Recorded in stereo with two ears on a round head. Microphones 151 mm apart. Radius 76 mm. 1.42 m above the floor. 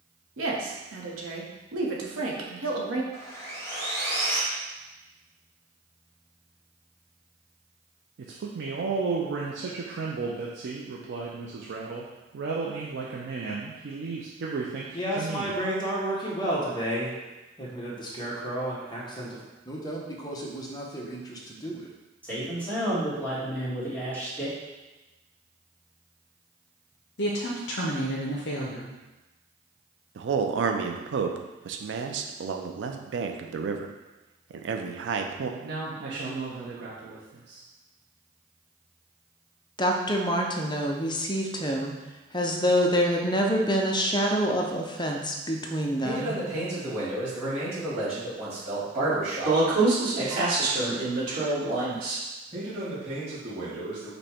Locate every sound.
0.4 s a woman speaking: 85° right, 1.0 m
3.1 s sawing: 15° left (ahead or behind), 1.2 m
8.2 s a man speaking: 65° right (ahead or behind), 0.6 m
14.9 s a man speaking: 25° left (ahead or behind), 1.1 m
19.6 s a man speaking: 20° left (ahead or behind), 0.7 m
22.2 s a man speaking: 10° left (ahead or behind), 1.5 m
27.2 s a woman speaking: 65° left (ahead or behind), 0.6 m
30.1 s a man speaking: 75° right (ahead or behind), 0.5 m
35.6 s a man speaking: 65° right (ahead or behind), 0.8 m
39.8 s a woman speaking: 25° left (ahead or behind), 0.5 m
46.0 s a man speaking: 35° right (ahead or behind), 2 m
49.5 s a man speaking: 60° right (ahead or behind), 2.0 m
52.5 s a man speaking: 35° right (ahead or behind), 1.8 m